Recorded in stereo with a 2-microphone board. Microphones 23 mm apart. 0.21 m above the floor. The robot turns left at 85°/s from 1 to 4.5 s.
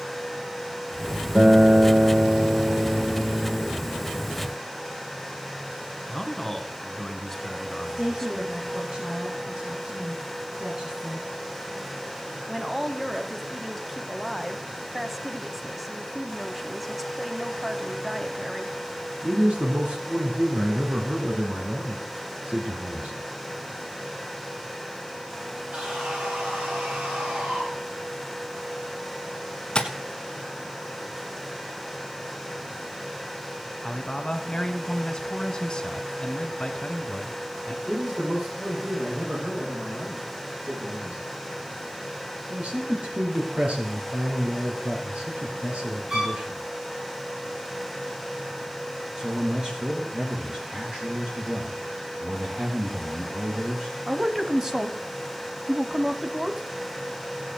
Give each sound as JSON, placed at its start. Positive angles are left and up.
{"t": 1.4, "sound": "a guitar", "azimuth_deg": -35, "distance_m": 2.0}
{"t": 6.1, "sound": "a man speaking", "side_deg": 15, "distance_m": 1.5}
{"t": 7.9, "sound": "a woman speaking", "side_deg": -40, "distance_m": 2.5}
{"t": 12.5, "sound": "a woman speaking", "side_deg": 0, "distance_m": 1.1}
{"t": 19.2, "sound": "a man speaking", "side_deg": -55, "distance_m": 2.5}
{"t": 25.7, "sound": "sawing", "side_deg": -55, "distance_m": 6.0}
{"t": 29.8, "sound": "tapping", "side_deg": 40, "distance_m": 1.4}
{"t": 33.8, "sound": "a man speaking", "side_deg": 35, "distance_m": 1.6}
{"t": 37.9, "sound": "a man speaking", "side_deg": -55, "distance_m": 8.5}
{"t": 42.5, "sound": "a man speaking", "side_deg": -55, "distance_m": 4.0}
{"t": 46.1, "sound": "a violin", "side_deg": -35, "distance_m": 7.5}
{"t": 49.2, "sound": "a man speaking", "side_deg": -35, "distance_m": 3.0}
{"t": 54.1, "sound": "a man speaking", "side_deg": -20, "distance_m": 1.1}